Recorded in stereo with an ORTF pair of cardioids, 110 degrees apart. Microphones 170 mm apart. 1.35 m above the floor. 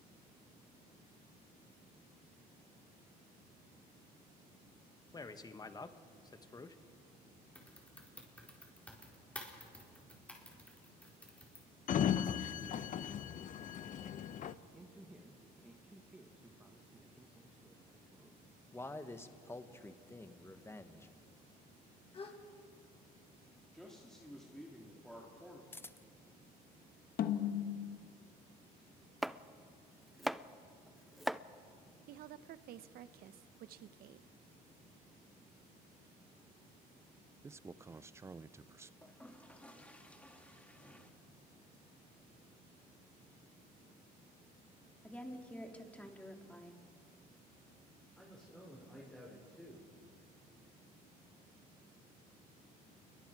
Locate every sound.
5.1 s a man speaking: 20° left, 1.4 m
7.5 s typing on a keyboard: 10° left, 4.5 m
11.9 s a sliding door: 50° left, 0.8 m
14.7 s a man speaking: 10° right, 2 m
18.7 s a man speaking: 15° left, 1.5 m
22.1 s a gasp: 35° left, 2.5 m
23.7 s a man speaking: 5° left, 2.5 m
25.7 s a camera shutter: 15° left, 0.6 m
27.2 s a snare drum: 65° left, 1.4 m
29.2 s chopping: straight ahead, 0.6 m
32.1 s a woman speaking: 65° right, 0.9 m
37.4 s a man speaking: 15° right, 0.5 m
39.0 s a toilet flushing: 5° left, 1.8 m
45.0 s a woman speaking: 10° left, 2.5 m
48.2 s a man speaking: 5° left, 4 m